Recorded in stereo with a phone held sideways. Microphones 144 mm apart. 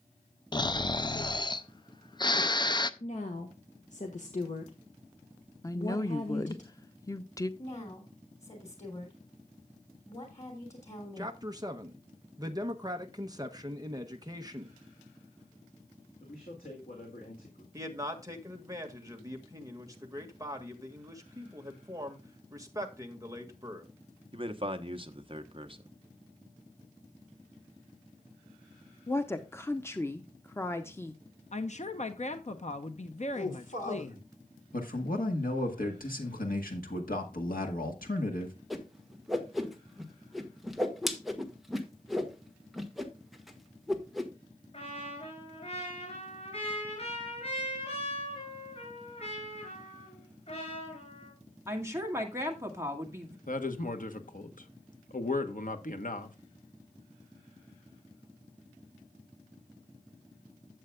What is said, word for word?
Now, said the steward. I know you would. You, you did. Now, said the steward. What have you to tell me? Chapter seven. The Democratic Conception in Education. We shall take whatever antiquity. He had not taken advantage of the opinion which the great body of the English people had formed respecting the late birth. He made a fine use of the third person. What a country, cried he. I'm sure my grandpapa would be very oh, much father. pleased. But from what I know of their disinclination to adopt the latter alternative, I'm sure my grandpapa would be... That is more difficult. A word will not be enough.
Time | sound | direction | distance
0.5 | snoring | 30° left (ahead or behind) | 0.5 m
3.0 | a woman speaking | 60° left (ahead or behind) | 1.3 m
5.6 | a woman speaking | 25° left (ahead or behind) | 0.8 m
7.6 | a woman speaking | 50° left (ahead or behind) | 3 m
11.2 | a man speaking | 25° right (ahead or behind) | 0.8 m
16.2 | a man speaking | 80° left | 2.5 m
17.7 | a man speaking | 25° right (ahead or behind) | 1.7 m
24.3 | a man speaking | 35° right (ahead or behind) | 0.9 m
29.1 | a woman speaking | 20° left (ahead or behind) | 0.7 m
31.5 | a woman speaking | 55° left (ahead or behind) | 0.8 m
33.3 | a man speaking | 65° left (ahead or behind) | 3 m
34.7 | a man speaking | 80° left | 1.6 m
38.7 | a whoosh | centre (ahead or behind) | 1.3 m
44.7 | a trumpet | 50° left (ahead or behind) | 7.5 m
51.7 | a woman speaking | 20° right (ahead or behind) | 2 m
53.5 | a woman speaking | 70° left (ahead or behind) | 1.1 m